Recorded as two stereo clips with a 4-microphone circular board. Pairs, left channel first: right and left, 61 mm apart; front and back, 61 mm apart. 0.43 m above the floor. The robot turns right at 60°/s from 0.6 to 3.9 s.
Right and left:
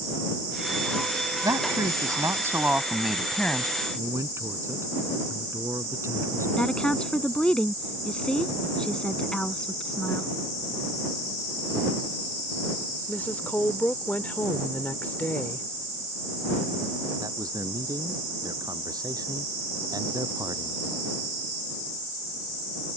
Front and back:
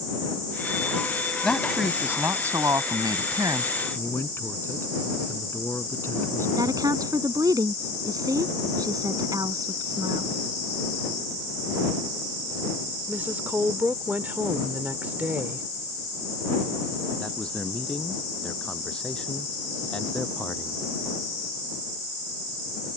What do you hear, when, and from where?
1.4 s a man speaking: 75° left; by 3.7 s 145° right
4.0 s a man speaking: 50° left
6.6 s a woman speaking: 165° right
13.1 s a woman speaking: 140° right
17.2 s a man speaking: 75° left